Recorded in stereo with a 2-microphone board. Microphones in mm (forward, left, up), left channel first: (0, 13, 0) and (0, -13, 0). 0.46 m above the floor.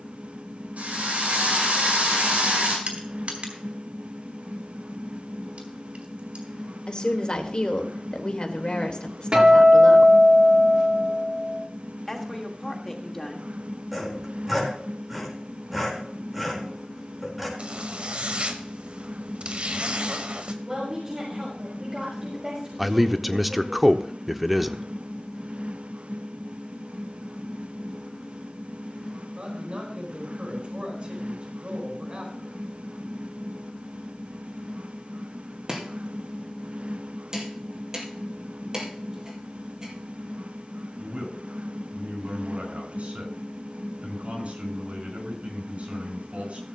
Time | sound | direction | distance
0.8 | a drill | 75° right (ahead or behind) | 9 m
2.9 | crushing | 60° right (ahead or behind) | 3 m
6.9 | a woman speaking | 35° left (ahead or behind) | 1.7 m
9.3 | a guitar | 40° right (ahead or behind) | 1.8 m
12.1 | a woman speaking | 10° left (ahead or behind) | 1.4 m
13.9 | sawing | 5° right (ahead or behind) | 5 m
17.6 | a zipper | 55° right (ahead or behind) | 1.2 m
20.6 | a woman speaking | 25° right (ahead or behind) | 5.5 m
22.8 | a man speaking | 5° right (ahead or behind) | 0.7 m
29.4 | a man speaking | 50° right (ahead or behind) | 4 m
35.7 | chopping | 30° right (ahead or behind) | 4.5 m
41.0 | a man speaking | 65° right (ahead or behind) | 5.5 m